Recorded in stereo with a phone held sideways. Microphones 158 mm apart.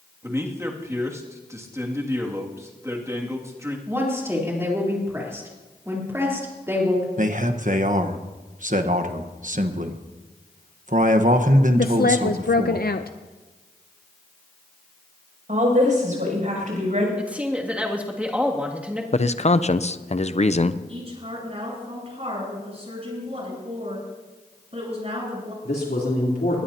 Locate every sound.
0.2 s a man speaking: 15° right (ahead or behind), 2.5 m
3.9 s a woman speaking: 15° right (ahead or behind), 3.5 m
7.2 s a man speaking: 50° right (ahead or behind), 1.2 m
11.8 s a woman speaking: 70° left (ahead or behind), 0.6 m
15.5 s a woman speaking: 50° right (ahead or behind), 7.5 m
17.2 s a woman speaking: 10° right (ahead or behind), 2.5 m
19.1 s a man speaking: 40° left (ahead or behind), 0.6 m
20.9 s a woman speaking: 40° right (ahead or behind), 9.5 m
25.6 s a man speaking: 65° left (ahead or behind), 3.5 m